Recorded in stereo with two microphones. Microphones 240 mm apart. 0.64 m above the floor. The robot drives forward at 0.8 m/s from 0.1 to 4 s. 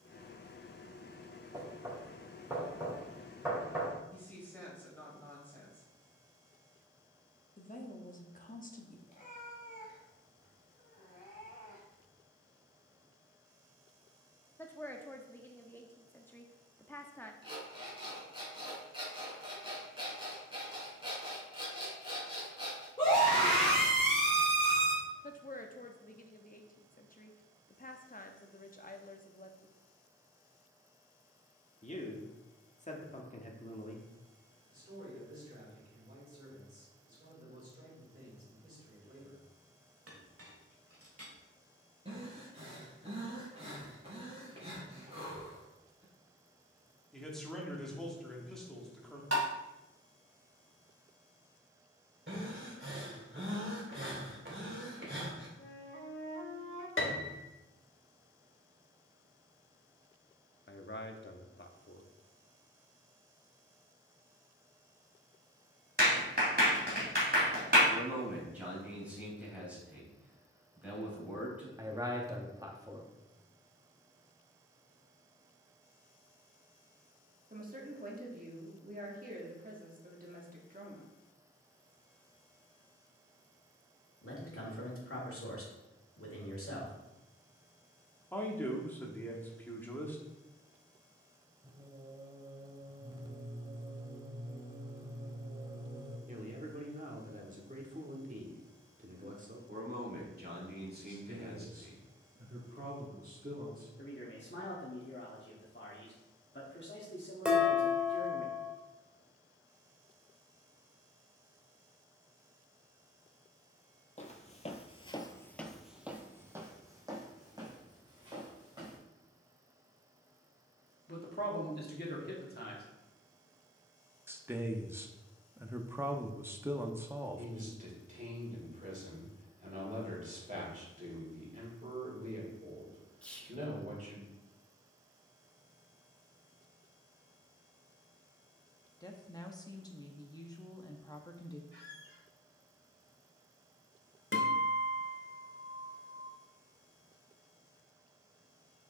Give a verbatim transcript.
He sees sense and not nonsense. The veil was in constant use. Such were, towards the beginning of the eighteenth century, the pastime. Such were, towards the beginning of the eighteenth century, the pastimes of the rich idlers of London. You, said the Pumpkinhead gloomily. The story of this traffic in white servants is one of the most striking things in the history of labor. He had surrendered his holster and pistols to Colonel. I arrived on the platform. For a moment, John Dean seemed to hesitate. Then with a word, I arrived on the platform. From a certain point of view, we are here in the presence of a domestic drama. Let it come from its proper source, within yourself. I do, said the ex-pugilist. Nearly everybody now that I was a great fool indeed to neglect so. For a moment, John Dean seemed to hesitate. And her problem was still us. The reader may smile at the meteorology of the Far East, but precisely similar to procuring me. But the problem is to get her hypnotized. Days, and her problem was still unsolved. He was detained in prison, and a letter dispatched to the Emperor Leopold. No, what you... Death now seemed to me the usual and proper condition.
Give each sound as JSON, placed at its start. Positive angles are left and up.
{"t": 1.5, "sound": "knocking", "side_deg": -15, "distance_m": 1.4}
{"t": 4.1, "sound": "a woman speaking", "side_deg": 5, "distance_m": 3.0}
{"t": 7.6, "sound": "a woman speaking", "side_deg": 35, "distance_m": 0.8}
{"t": 9.1, "sound": "a cat meowing", "side_deg": 35, "distance_m": 2.0}
{"t": 14.6, "sound": "a woman speaking", "side_deg": 10, "distance_m": 0.7}
{"t": 17.4, "sound": "an alarm clock", "side_deg": -20, "distance_m": 3.0}
{"t": 23.0, "sound": "a scream", "side_deg": 20, "distance_m": 2.5}
{"t": 25.2, "sound": "a woman speaking", "side_deg": 35, "distance_m": 0.7}
{"t": 31.8, "sound": "a man speaking", "side_deg": 30, "distance_m": 1.1}
{"t": 34.7, "sound": "a man speaking", "side_deg": -40, "distance_m": 2.5}
{"t": 40.1, "sound": "a clink", "side_deg": -75, "distance_m": 1.7}
{"t": 42.0, "sound": "breathing", "side_deg": -25, "distance_m": 3.5}
{"t": 47.1, "sound": "a man speaking", "side_deg": 0, "distance_m": 1.5}
{"t": 49.3, "sound": "tapping", "side_deg": -80, "distance_m": 1.7}
{"t": 52.3, "sound": "breathing", "side_deg": -50, "distance_m": 2.5}
{"t": 55.6, "sound": "a flute", "side_deg": 60, "distance_m": 2.0}
{"t": 57.0, "sound": "a piano", "side_deg": 55, "distance_m": 0.9}
{"t": 60.7, "sound": "a man speaking", "side_deg": 50, "distance_m": 0.8}
{"t": 66.0, "sound": "a clap", "side_deg": -40, "distance_m": 3.0}
{"t": 67.9, "sound": "a man speaking", "side_deg": -5, "distance_m": 3.5}
{"t": 71.8, "sound": "a man speaking", "side_deg": -15, "distance_m": 1.0}
{"t": 77.5, "sound": "a woman speaking", "side_deg": -35, "distance_m": 1.5}
{"t": 84.2, "sound": "a man speaking", "side_deg": 65, "distance_m": 1.8}
{"t": 88.3, "sound": "a man speaking", "side_deg": 10, "distance_m": 1.2}
{"t": 91.6, "sound": "singing", "side_deg": -15, "distance_m": 1.1}
{"t": 96.3, "sound": "a man speaking", "side_deg": -30, "distance_m": 1.3}
{"t": 99.7, "sound": "a man speaking", "side_deg": -40, "distance_m": 2.0}
{"t": 101.1, "sound": "a man speaking", "side_deg": -35, "distance_m": 1.6}
{"t": 104.0, "sound": "a man speaking", "side_deg": 50, "distance_m": 1.3}
{"t": 107.5, "sound": "dishes clattering", "side_deg": -5, "distance_m": 1.5}
{"t": 114.2, "sound": "footsteps", "side_deg": 30, "distance_m": 1.0}
{"t": 121.1, "sound": "a man speaking", "side_deg": 40, "distance_m": 1.4}
{"t": 124.3, "sound": "a man speaking", "side_deg": -10, "distance_m": 0.7}
{"t": 127.3, "sound": "a man speaking", "side_deg": -30, "distance_m": 2.5}
{"t": 133.2, "sound": "whispering", "side_deg": 5, "distance_m": 1.0}
{"t": 139.0, "sound": "a woman speaking", "side_deg": 15, "distance_m": 0.6}
{"t": 141.7, "sound": "a squeak", "side_deg": -50, "distance_m": 2.0}
{"t": 144.3, "sound": "a guitar", "side_deg": 55, "distance_m": 1.0}